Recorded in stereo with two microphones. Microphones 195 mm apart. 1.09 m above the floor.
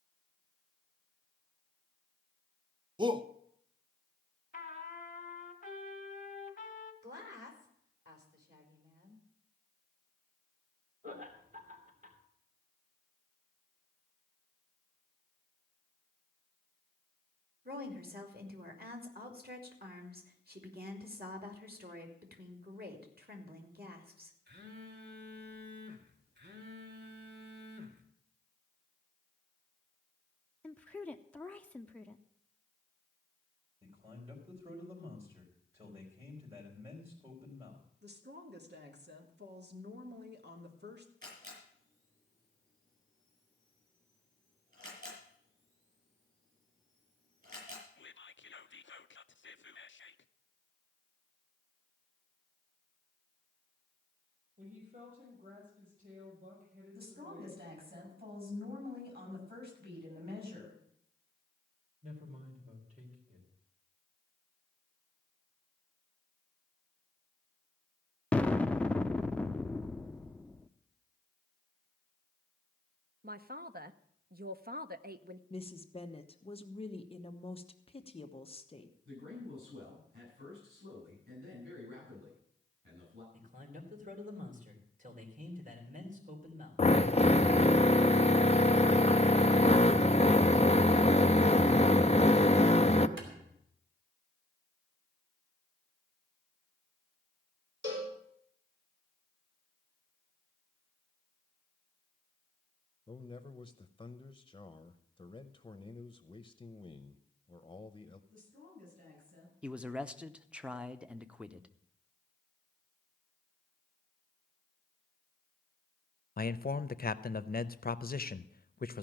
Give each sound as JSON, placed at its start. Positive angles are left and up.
{"t": 3.0, "sound": "a shout", "side_deg": -25, "distance_m": 0.7}
{"t": 4.5, "sound": "a trumpet", "side_deg": 45, "distance_m": 1.7}
{"t": 7.0, "sound": "a woman speaking", "side_deg": -60, "distance_m": 4.5}
{"t": 11.0, "sound": "laughter", "side_deg": -40, "distance_m": 3.0}
{"t": 17.6, "sound": "a woman speaking", "side_deg": -50, "distance_m": 2.5}
{"t": 24.5, "sound": "a phone buzzing", "side_deg": -60, "distance_m": 1.8}
{"t": 30.6, "sound": "a woman speaking", "side_deg": 5, "distance_m": 0.7}
{"t": 33.8, "sound": "a man speaking", "side_deg": -30, "distance_m": 4.0}
{"t": 38.0, "sound": "a woman speaking", "side_deg": -60, "distance_m": 2.5}
{"t": 41.2, "sound": "a camera shutter", "side_deg": -50, "distance_m": 8.5}
{"t": 48.0, "sound": "whispering", "side_deg": 70, "distance_m": 0.5}
{"t": 54.6, "sound": "a woman speaking", "side_deg": -45, "distance_m": 6.5}
{"t": 56.9, "sound": "a woman speaking", "side_deg": -55, "distance_m": 6.5}
{"t": 62.0, "sound": "a man speaking", "side_deg": -35, "distance_m": 3.5}
{"t": 68.3, "sound": "an explosion", "side_deg": 5, "distance_m": 0.6}
{"t": 73.2, "sound": "a man speaking", "side_deg": -50, "distance_m": 0.7}
{"t": 75.5, "sound": "a woman speaking", "side_deg": 30, "distance_m": 1.0}
{"t": 79.0, "sound": "a man speaking", "side_deg": -55, "distance_m": 10.0}
{"t": 83.3, "sound": "a man speaking", "side_deg": -40, "distance_m": 3.5}
{"t": 86.8, "sound": "a drill", "side_deg": 35, "distance_m": 0.5}
{"t": 93.2, "sound": "a clap", "side_deg": -85, "distance_m": 3.0}
{"t": 97.8, "sound": "a cowbell", "side_deg": -65, "distance_m": 6.0}
{"t": 103.1, "sound": "a man speaking", "side_deg": 25, "distance_m": 0.7}
{"t": 108.3, "sound": "a woman speaking", "side_deg": -45, "distance_m": 8.5}
{"t": 109.6, "sound": "a man speaking", "side_deg": -5, "distance_m": 0.8}
{"t": 116.4, "sound": "a man speaking", "side_deg": 50, "distance_m": 0.6}